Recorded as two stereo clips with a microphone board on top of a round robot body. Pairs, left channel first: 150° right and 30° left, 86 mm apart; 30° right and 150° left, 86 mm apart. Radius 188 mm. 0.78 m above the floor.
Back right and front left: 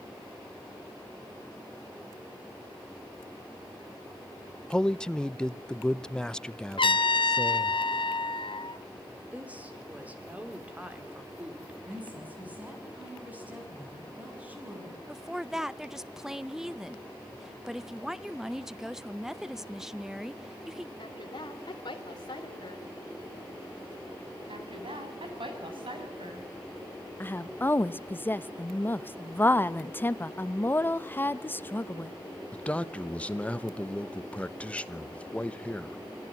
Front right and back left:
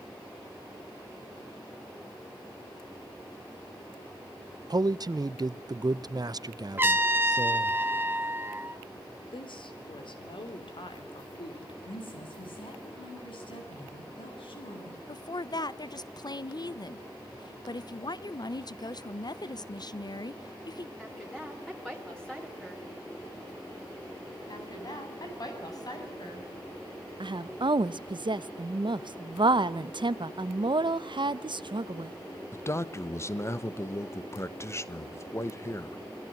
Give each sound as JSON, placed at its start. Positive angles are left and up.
{"t": 4.7, "sound": "a man speaking", "azimuth_deg": 130, "distance_m": 0.7}
{"t": 6.8, "sound": "a trumpet", "azimuth_deg": -145, "distance_m": 1.5}
{"t": 9.3, "sound": "a woman speaking", "azimuth_deg": -40, "distance_m": 3.5}
{"t": 11.9, "sound": "a woman speaking", "azimuth_deg": -40, "distance_m": 7.0}
{"t": 15.1, "sound": "a woman speaking", "azimuth_deg": -55, "distance_m": 0.9}
{"t": 21.0, "sound": "a woman speaking", "azimuth_deg": -115, "distance_m": 3.5}
{"t": 24.5, "sound": "a woman speaking", "azimuth_deg": 15, "distance_m": 8.0}
{"t": 27.2, "sound": "a woman speaking", "azimuth_deg": 145, "distance_m": 1.0}
{"t": 32.5, "sound": "a man speaking", "azimuth_deg": -80, "distance_m": 1.4}